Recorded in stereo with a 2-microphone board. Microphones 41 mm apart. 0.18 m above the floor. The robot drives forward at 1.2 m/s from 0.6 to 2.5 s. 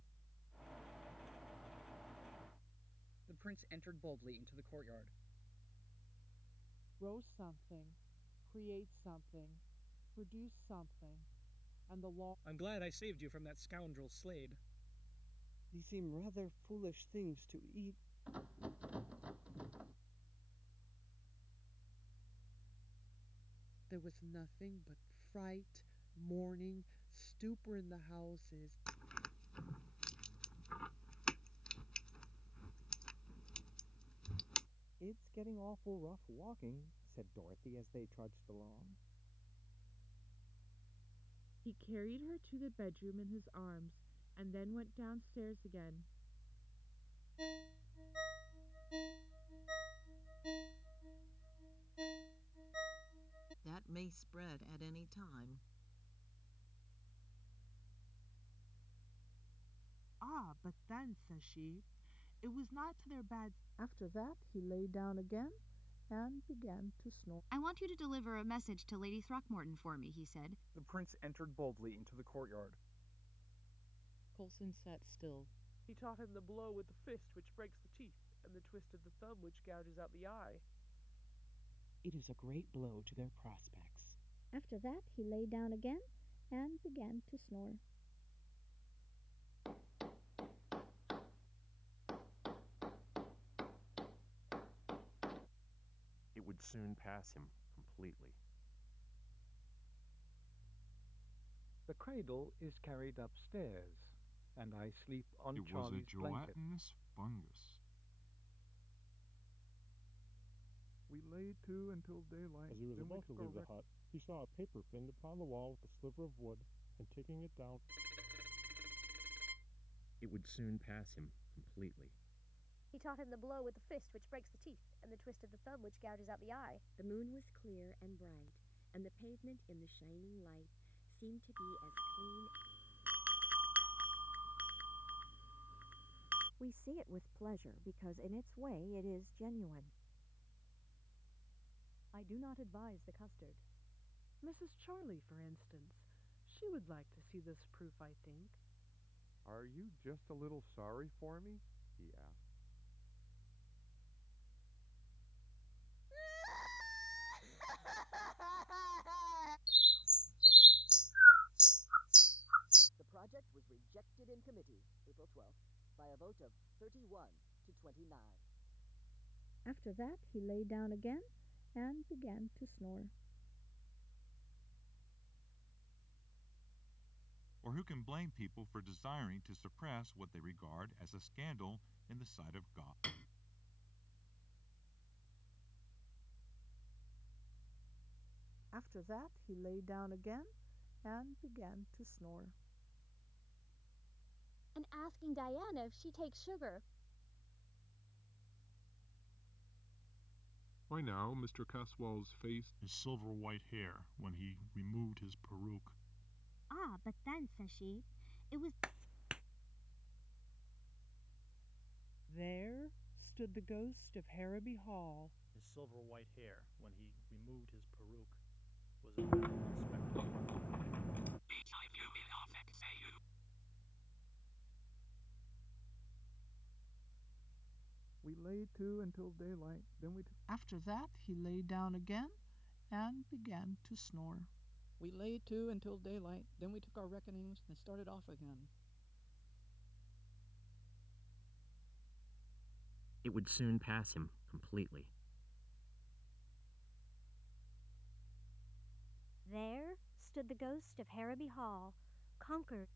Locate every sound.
3.3 s a man speaking: 60° right (ahead or behind)
7.0 s a woman speaking: 50° right (ahead or behind)
12.4 s a man speaking: centre (ahead or behind)
15.7 s a man speaking: 75° right (ahead or behind)
18.3 s a rattle: 35° right (ahead or behind)
23.9 s a woman speaking: 20° left (ahead or behind)
28.9 s crushing: 25° left (ahead or behind)
35.0 s a man speaking: 75° right (ahead or behind)
41.6 s a woman speaking: 55° right (ahead or behind)
47.4 s a ringtone: 20° right (ahead or behind)
53.6 s a woman speaking: 10° left (ahead or behind)
60.2 s a woman speaking: 30° right (ahead or behind)
63.8 s a woman speaking: 40° left (ahead or behind)
67.5 s a woman speaking: 10° right (ahead or behind)
70.8 s a man speaking: 75° right (ahead or behind)
74.3 s a woman speaking: 35° left (ahead or behind)
75.9 s a woman speaking: 15° left (ahead or behind)
82.0 s a woman speaking: 50° right (ahead or behind)
84.5 s a woman speaking: 35° left (ahead or behind)
89.7 s a thud: 5° left (ahead or behind)
96.3 s a man speaking: 10° left (ahead or behind)
101.9 s a man speaking: 65° right (ahead or behind)
105.5 s a man speaking: 30° right (ahead or behind)
111.1 s a man speaking: 85° right
112.7 s a man speaking: 75° right (ahead or behind)
117.9 s a violin: 55° right (ahead or behind)
120.2 s a man speaking: 30° left (ahead or behind)
122.9 s a woman speaking: 25° right (ahead or behind)
127.0 s a woman speaking: 55° left (ahead or behind)
131.6 s a doorbell: 55° right (ahead or behind)
136.6 s a woman speaking: 60° right (ahead or behind)
142.1 s a woman speaking: 75° right (ahead or behind)
144.4 s a woman speaking: 40° right (ahead or behind)
149.4 s a man speaking: 65° right (ahead or behind)
156.1 s crying: centre (ahead or behind)
159.7 s a bird: 30° right (ahead or behind)
163.0 s a man speaking: 50° right (ahead or behind)
169.7 s a woman speaking: 60° left (ahead or behind)
177.6 s a man speaking: 15° right (ahead or behind)
183.0 s a piano: 35° left (ahead or behind)
188.7 s a woman speaking: 85° right
194.8 s a woman speaking: 10° right (ahead or behind)
200.9 s a man speaking: 40° left (ahead or behind)
202.8 s a man speaking: 5° right (ahead or behind)
206.7 s a woman speaking: 30° left (ahead or behind)
208.8 s a clap: 30° right (ahead or behind)
212.3 s a woman speaking: 65° left (ahead or behind)
215.5 s a man speaking: 5° right (ahead or behind)
219.2 s chewing: 50° left (ahead or behind)
221.5 s whispering: 20° left (ahead or behind)
228.2 s a man speaking: 80° right
230.5 s a woman speaking: 15° left (ahead or behind)
235.0 s a man speaking: 5° right (ahead or behind)
243.2 s a man speaking: 45° right (ahead or behind)
249.5 s a woman speaking: 5° right (ahead or behind)